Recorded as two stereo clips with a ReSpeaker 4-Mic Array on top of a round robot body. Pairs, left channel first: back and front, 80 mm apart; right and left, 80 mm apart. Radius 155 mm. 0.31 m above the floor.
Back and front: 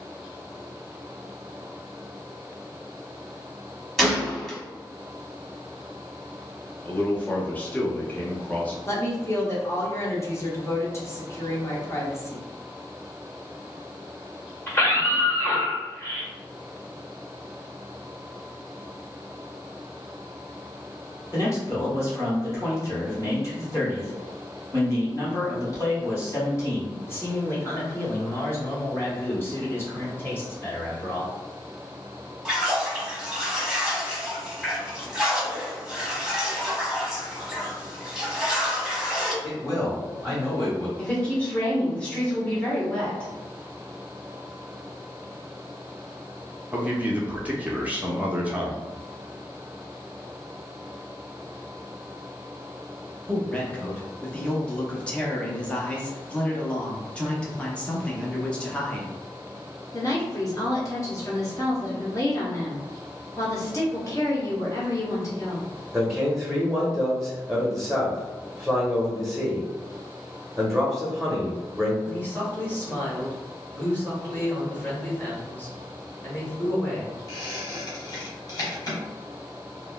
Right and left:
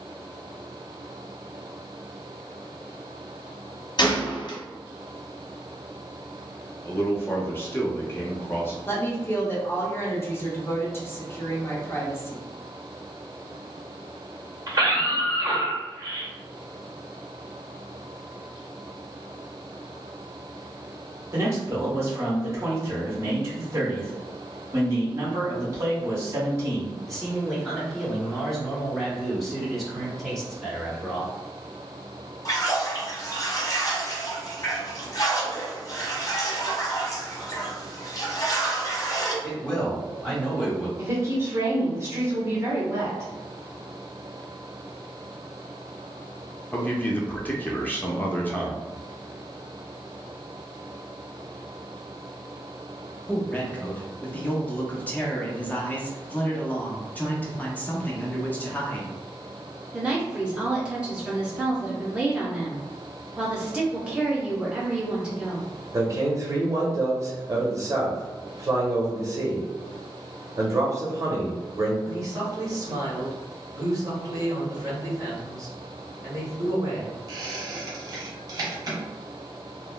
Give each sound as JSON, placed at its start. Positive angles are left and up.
{"t": 4.0, "sound": "a gunshot", "azimuth_deg": -95, "distance_m": 1.2}
{"t": 6.8, "sound": "a man speaking", "azimuth_deg": -125, "distance_m": 1.1}
{"t": 8.9, "sound": "a woman speaking", "azimuth_deg": -140, "distance_m": 1.1}
{"t": 14.7, "sound": "a scream", "azimuth_deg": 130, "distance_m": 1.7}
{"t": 21.3, "sound": "a man speaking", "azimuth_deg": 140, "distance_m": 1.7}
{"t": 27.1, "sound": "a man speaking", "azimuth_deg": -175, "distance_m": 1.6}
{"t": 32.5, "sound": "a splash", "azimuth_deg": -80, "distance_m": 1.4}
{"t": 39.4, "sound": "a man speaking", "azimuth_deg": -165, "distance_m": 1.6}
{"t": 41.0, "sound": "a woman speaking", "azimuth_deg": 115, "distance_m": 1.0}
{"t": 46.7, "sound": "a man speaking", "azimuth_deg": -50, "distance_m": 0.9}
{"t": 53.3, "sound": "a man speaking", "azimuth_deg": -125, "distance_m": 1.0}
{"t": 59.9, "sound": "a woman speaking", "azimuth_deg": 160, "distance_m": 1.4}
{"t": 65.9, "sound": "a man speaking", "azimuth_deg": 90, "distance_m": 1.0}
{"t": 72.0, "sound": "a man speaking", "azimuth_deg": 125, "distance_m": 1.7}
{"t": 77.3, "sound": "a squeak", "azimuth_deg": 135, "distance_m": 1.2}